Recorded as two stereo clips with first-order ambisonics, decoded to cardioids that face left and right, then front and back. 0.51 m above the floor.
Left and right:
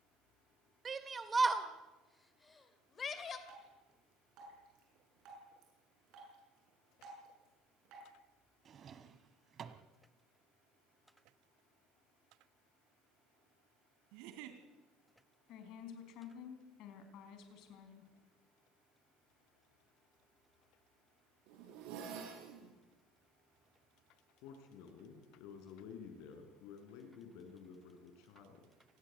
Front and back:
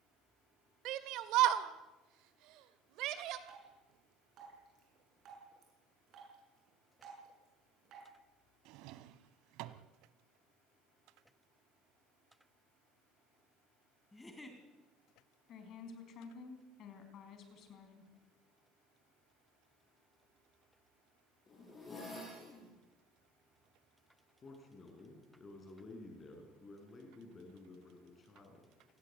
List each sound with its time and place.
0.8 s a shout: 155° right, 2.5 m; by 3.4 s 150° left, 2.5 m
3.5 s dripping: 130° right, 7 m
8.7 s a drawer: 150° right, 1.3 m
14.1 s a giggle: 80° right, 3 m
15.5 s a woman speaking: 50° left, 4 m
21.5 s a zipper: 70° right, 8 m
24.4 s a man speaking: 70° left, 5 m